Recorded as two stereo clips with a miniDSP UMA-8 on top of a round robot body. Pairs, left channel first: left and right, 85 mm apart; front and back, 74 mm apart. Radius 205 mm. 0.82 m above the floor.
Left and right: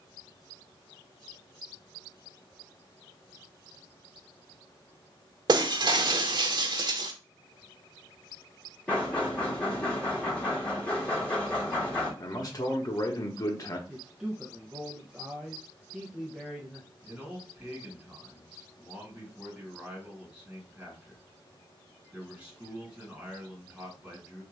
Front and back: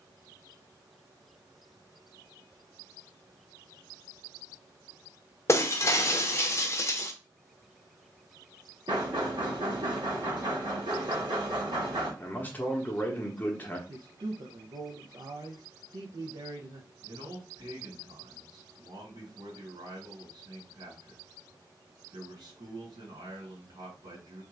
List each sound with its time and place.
5.5 s breaking glass: 55° right, 0.6 m
8.9 s knocking: 170° left, 2 m
12.2 s a man speaking: 55° left, 0.9 m
13.9 s a man speaking: 170° right, 0.7 m
17.0 s a man speaking: 175° right, 2.5 m